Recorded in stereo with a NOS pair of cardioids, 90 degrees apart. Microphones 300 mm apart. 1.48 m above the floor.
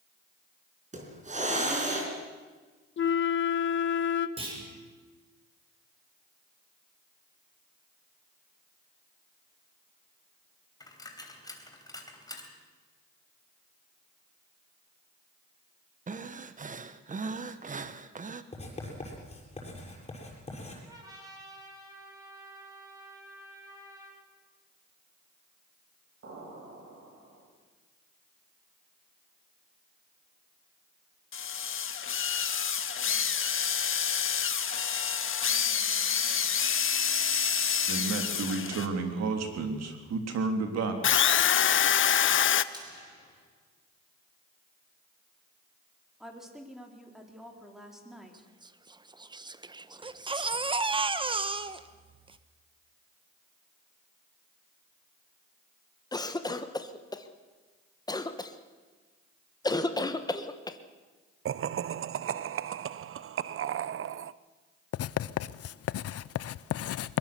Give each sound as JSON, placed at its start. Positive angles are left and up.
{"t": 0.9, "sound": "a hiss", "azimuth_deg": -25, "distance_m": 5.0}
{"t": 3.0, "sound": "a flute", "azimuth_deg": 45, "distance_m": 1.1}
{"t": 4.4, "sound": "a clunk", "azimuth_deg": -20, "distance_m": 7.0}
{"t": 10.8, "sound": "a dropped coin", "azimuth_deg": 15, "distance_m": 3.0}
{"t": 16.1, "sound": "breathing", "azimuth_deg": -25, "distance_m": 1.3}
{"t": 18.5, "sound": "writing", "azimuth_deg": 20, "distance_m": 6.5}
{"t": 20.9, "sound": "a trumpet", "azimuth_deg": -10, "distance_m": 7.5}
{"t": 26.2, "sound": "an explosion", "azimuth_deg": -50, "distance_m": 6.5}
{"t": 31.3, "sound": "a drill", "azimuth_deg": 50, "distance_m": 1.7}
{"t": 37.9, "sound": "a man speaking", "azimuth_deg": -65, "distance_m": 3.5}
{"t": 41.0, "sound": "a drill", "azimuth_deg": 45, "distance_m": 0.7}
{"t": 42.7, "sound": "frying", "azimuth_deg": -15, "distance_m": 5.5}
{"t": 46.2, "sound": "a woman speaking", "azimuth_deg": 0, "distance_m": 4.0}
{"t": 48.3, "sound": "whispering", "azimuth_deg": -15, "distance_m": 1.1}
{"t": 50.0, "sound": "a baby crying", "azimuth_deg": -20, "distance_m": 1.1}
{"t": 56.1, "sound": "a cough", "azimuth_deg": 15, "distance_m": 1.3}
{"t": 61.5, "sound": "laughter", "azimuth_deg": -50, "distance_m": 0.8}
{"t": 64.9, "sound": "writing", "azimuth_deg": 60, "distance_m": 0.6}